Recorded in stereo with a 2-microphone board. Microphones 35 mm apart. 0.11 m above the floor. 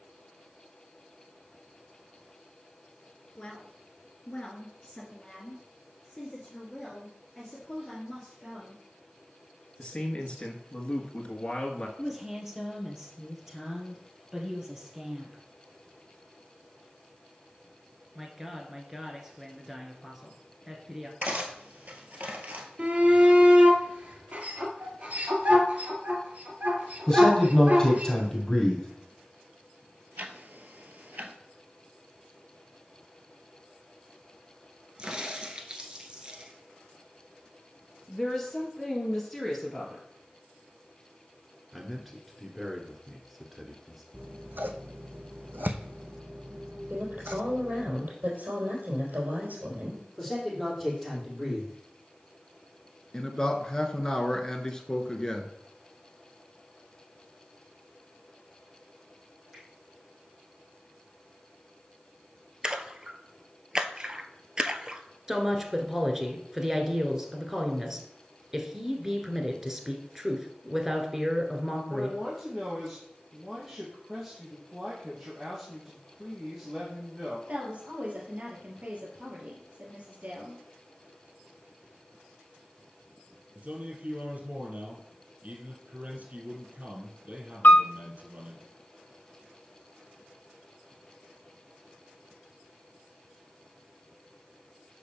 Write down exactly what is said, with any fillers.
Well, well, said the man, since it's her will, I suppose I must go. The same instant, the Loop with a wild laugh. He was handsome and smooth-tongued, but he was a scamp. My God, my God, exclaimed the dying apostle. Have pity on me. The son did not take time to breathe. There is something mysterious about it. I meant it to be buried with me, said Teddy. He looked all around, but saw nothing of the wise woman. Cosette did not take time to breathe. In about half an hour, Andy spoke again. So much with apology for the ideals of the colyumist. If he be permitted to speak truth without fear of mockery. What I want to know is, why should Cresty the flycatcher ask me to please let him go? Belle is always a fanatic in praise of poverty, said Missus Dale. It's only a few hours more now. Even if Kerensky wouldn't come, they haven't the men to run it.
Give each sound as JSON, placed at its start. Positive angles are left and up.
{"t": 3.4, "sound": "a woman speaking", "side_deg": 30, "distance_m": 2.0}
{"t": 9.8, "sound": "a man speaking", "side_deg": 35, "distance_m": 1.4}
{"t": 12.0, "sound": "a woman speaking", "side_deg": -10, "distance_m": 2.0}
{"t": 18.1, "sound": "a man speaking", "side_deg": -10, "distance_m": 1.5}
{"t": 21.2, "sound": "cutlery clinking", "side_deg": -50, "distance_m": 1.5}
{"t": 22.8, "sound": "a shout", "side_deg": -50, "distance_m": 2.5}
{"t": 27.1, "sound": "a man speaking", "side_deg": 15, "distance_m": 3.5}
{"t": 30.2, "sound": "ticking", "side_deg": -55, "distance_m": 0.9}
{"t": 35.0, "sound": "a crack", "side_deg": -30, "distance_m": 1.5}
{"t": 38.1, "sound": "a woman speaking", "side_deg": 5, "distance_m": 2.5}
{"t": 41.7, "sound": "a man speaking", "side_deg": -5, "distance_m": 1.4}
{"t": 44.1, "sound": "scissors", "side_deg": -75, "distance_m": 0.9}
{"t": 46.9, "sound": "a woman speaking", "side_deg": -65, "distance_m": 3.5}
{"t": 50.2, "sound": "a man speaking", "side_deg": 0, "distance_m": 4.0}
{"t": 53.1, "sound": "a man speaking", "side_deg": 20, "distance_m": 1.1}
{"t": 59.5, "sound": "a finger snap", "side_deg": -20, "distance_m": 4.0}
{"t": 62.6, "sound": "a splash", "side_deg": -25, "distance_m": 0.7}
{"t": 65.3, "sound": "a woman speaking", "side_deg": -10, "distance_m": 1.5}
{"t": 71.9, "sound": "a man speaking", "side_deg": -5, "distance_m": 3.0}
{"t": 77.5, "sound": "a woman speaking", "side_deg": -45, "distance_m": 3.0}
{"t": 83.5, "sound": "a man speaking", "side_deg": -50, "distance_m": 3.0}
{"t": 87.6, "sound": "a piano", "side_deg": 70, "distance_m": 0.7}